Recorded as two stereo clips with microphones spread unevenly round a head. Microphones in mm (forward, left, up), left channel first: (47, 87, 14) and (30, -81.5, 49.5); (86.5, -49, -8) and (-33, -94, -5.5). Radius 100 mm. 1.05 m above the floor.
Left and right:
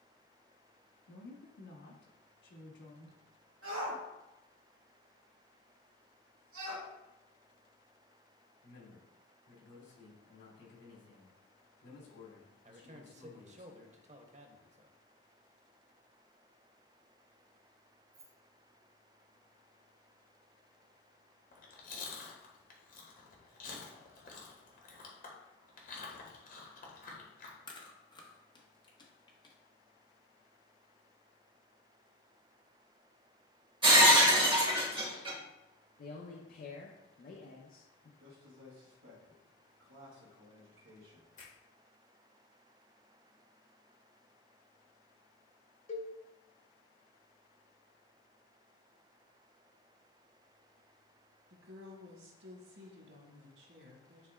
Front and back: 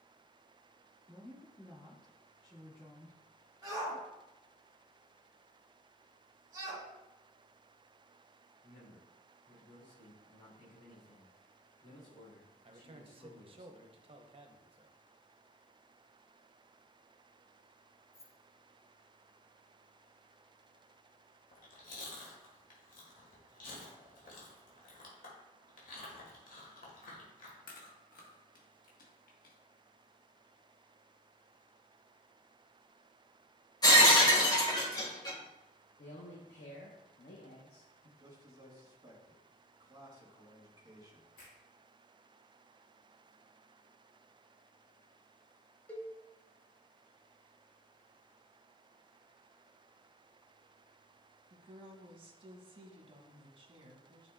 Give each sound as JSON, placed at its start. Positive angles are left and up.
{"t": 1.1, "sound": "a woman speaking", "azimuth_deg": 90, "distance_m": 2.0}
{"t": 3.6, "sound": "a shout", "azimuth_deg": -100, "distance_m": 1.6}
{"t": 8.6, "sound": "a man speaking", "azimuth_deg": 80, "distance_m": 3.0}
{"t": 12.7, "sound": "a man speaking", "azimuth_deg": -140, "distance_m": 0.8}
{"t": 18.1, "sound": "keys jangling", "azimuth_deg": -45, "distance_m": 2.0}
{"t": 21.5, "sound": "chewing", "azimuth_deg": 45, "distance_m": 1.6}
{"t": 27.7, "sound": "chewing", "azimuth_deg": 20, "distance_m": 1.4}
{"t": 33.8, "sound": "breaking glass", "azimuth_deg": -35, "distance_m": 1.9}
{"t": 36.0, "sound": "a man speaking", "azimuth_deg": 50, "distance_m": 0.9}
{"t": 38.2, "sound": "a man speaking", "azimuth_deg": -100, "distance_m": 1.9}
{"t": 41.4, "sound": "a finger snap", "azimuth_deg": 40, "distance_m": 3.0}
{"t": 45.9, "sound": "a cowbell", "azimuth_deg": 85, "distance_m": 0.8}
{"t": 51.5, "sound": "a woman speaking", "azimuth_deg": -115, "distance_m": 1.3}